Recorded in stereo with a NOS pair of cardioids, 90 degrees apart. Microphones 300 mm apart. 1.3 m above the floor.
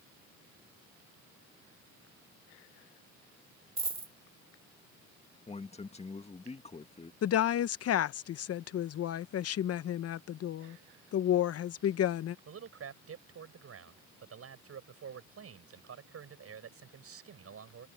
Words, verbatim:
One tempting little decoy fish. The die is cast, he said to his wife as she met him at the door. The war has begun. The little craft dipped toward the ground, but the lad threw up the forward planes and caught a current of air that sent him skimming along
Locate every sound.
3.8 s a dropped coin: 20° right
5.5 s a man speaking: 20° left
7.2 s a woman speaking: 55° left
12.4 s a man speaking: 50° right